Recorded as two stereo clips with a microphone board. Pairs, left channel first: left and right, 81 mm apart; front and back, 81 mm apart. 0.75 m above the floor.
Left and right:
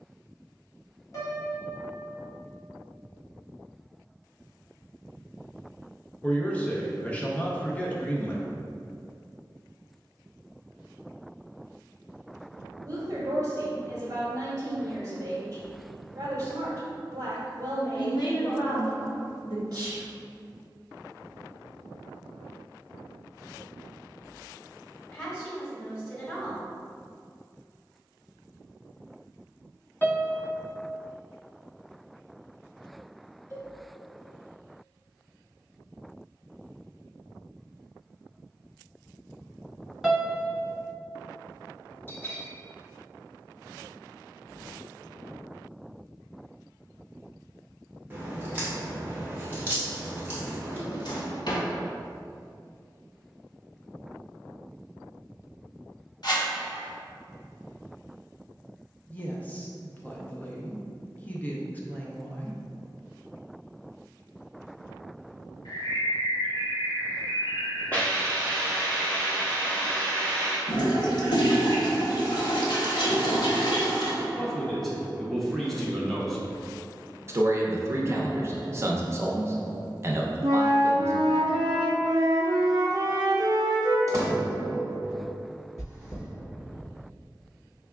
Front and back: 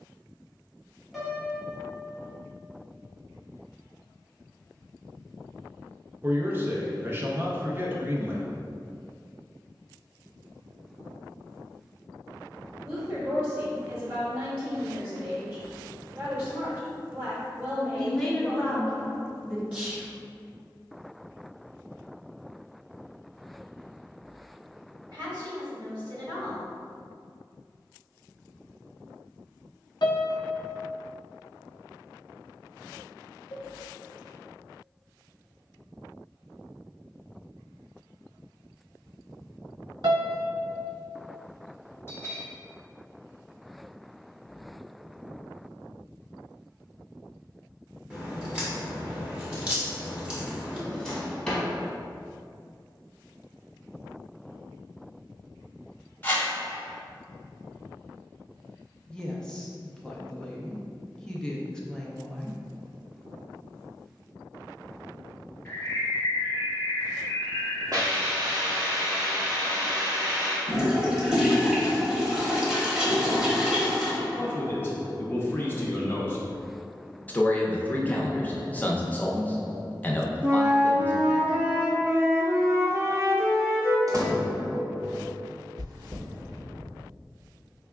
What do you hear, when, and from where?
1.1 s a piano: 90° left, 1.1 m
6.2 s a man speaking: 145° left, 0.5 m
12.8 s a woman speaking: 115° right, 1.0 m
17.9 s a woman speaking: 80° left, 0.9 m
19.7 s whispering: 110° right, 1.3 m
25.1 s a woman speaking: 150° left, 1.9 m
30.0 s a piano: 25° left, 0.6 m
33.5 s a cowbell: 105° right, 1.4 m
40.0 s a piano: 175° right, 0.8 m
42.1 s a bell: 40° left, 0.8 m
48.1 s a crack: 115° right, 1.1 m
50.7 s a drawer: 85° left, 1.2 m
56.2 s a whoosh: 65° left, 1.1 m
59.1 s a woman speaking: 70° left, 0.6 m
65.7 s a bird: 65° left, 1.0 m
67.9 s a hiss: 155° left, 1.1 m
70.7 s a toilet flushing: 100° left, 1.0 m
74.3 s a man speaking: 10° left, 0.6 m
77.3 s a man speaking: 60° right, 0.6 m
80.4 s a flute: 105° right, 0.5 m
82.0 s a flute: 120° right, 0.6 m
84.1 s a door slam: 135° right, 0.9 m
85.8 s chewing: 140° left, 1.8 m